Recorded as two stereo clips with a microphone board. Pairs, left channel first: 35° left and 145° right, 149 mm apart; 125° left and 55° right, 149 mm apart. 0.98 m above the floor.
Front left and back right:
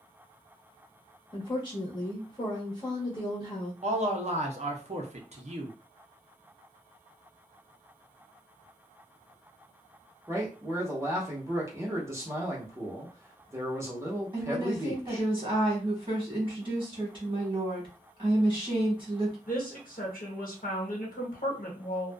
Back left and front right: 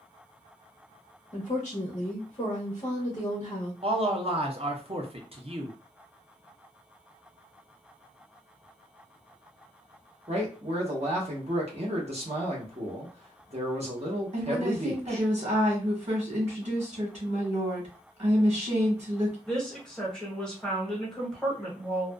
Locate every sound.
1.3 s a woman speaking: 90° left, 0.9 m
3.8 s a man speaking: 105° right, 0.7 m
10.3 s a man speaking: 80° right, 1.1 m
14.3 s a woman speaking: 95° right, 1.3 m
19.5 s a woman speaking: 40° left, 1.2 m